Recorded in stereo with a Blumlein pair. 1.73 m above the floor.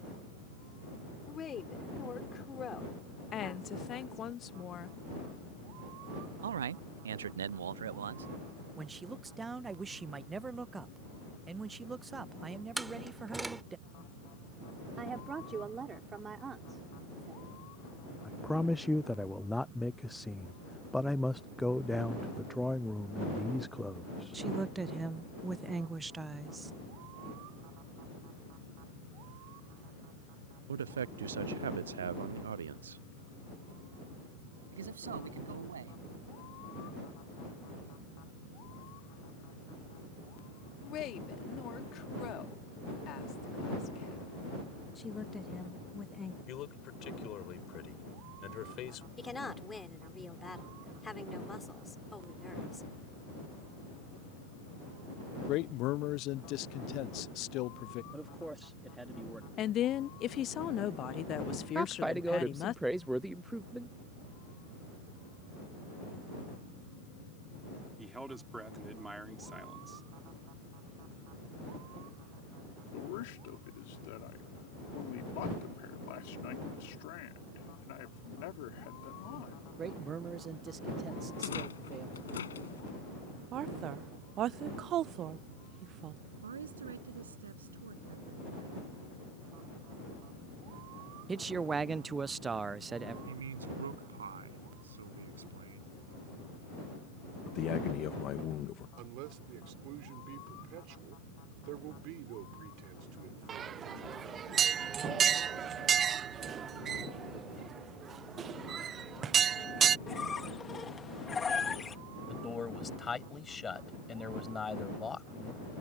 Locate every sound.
1.3 s a woman speaking: 25° left
3.3 s a woman speaking: 25° left
6.4 s a man speaking: 65° right
8.8 s a man speaking: 15° right
12.8 s a door slam: 5° right
15.0 s a woman speaking: 20° right
18.2 s a man speaking: 5° left
24.3 s a woman speaking: 10° right
30.7 s a man speaking: 65° right
34.7 s a man speaking: 65° right
40.8 s a woman speaking: 35° left
45.0 s a woman speaking: 15° left
46.5 s a man speaking: 35° left
49.2 s a woman speaking: 10° left
55.5 s a man speaking: 40° left
58.1 s a man speaking: 5° right
59.6 s a woman speaking: 30° left
61.8 s a woman speaking: 5° right
68.0 s a man speaking: 5° right
72.9 s a man speaking: 50° left
79.8 s a man speaking: 25° right
81.3 s a rattle: 65° left
83.5 s a woman speaking: 30° right
86.4 s a woman speaking: 70° right
91.3 s a man speaking: 15° right
93.2 s a man speaking: 70° right
97.5 s a man speaking: 35° left
99.0 s a man speaking: 40° right
103.5 s a bell: 25° right
110.1 s a squeak: 15° left
112.3 s a man speaking: 15° left